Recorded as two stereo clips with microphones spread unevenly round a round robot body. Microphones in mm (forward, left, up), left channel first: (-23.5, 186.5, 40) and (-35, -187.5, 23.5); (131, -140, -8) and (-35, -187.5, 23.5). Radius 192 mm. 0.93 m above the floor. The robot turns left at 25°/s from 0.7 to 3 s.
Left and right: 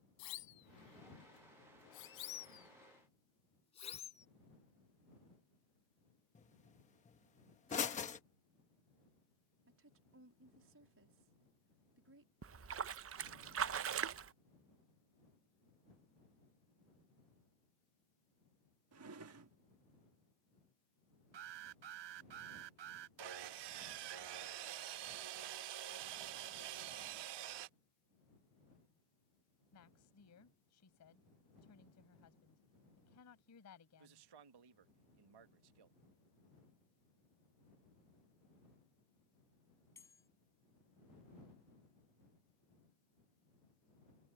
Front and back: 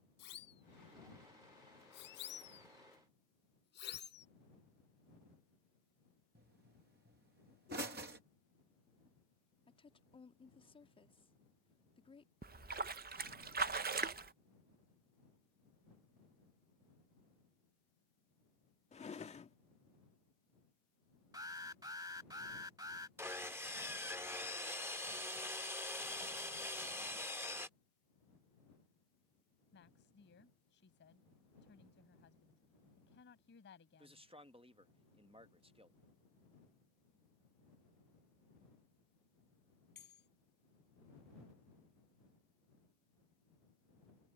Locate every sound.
0.2 s a siren: 55° left; by 4.2 s 15° left
6.3 s a pop: 160° left
9.7 s a woman speaking: 35° right
12.4 s a splash: 135° right
18.9 s a drawer: 40° right
21.3 s an alarm: 95° right
23.2 s sawing: 95° right
29.7 s a woman speaking: 40° left
34.0 s a man speaking: 100° right
40.0 s a bell: 5° left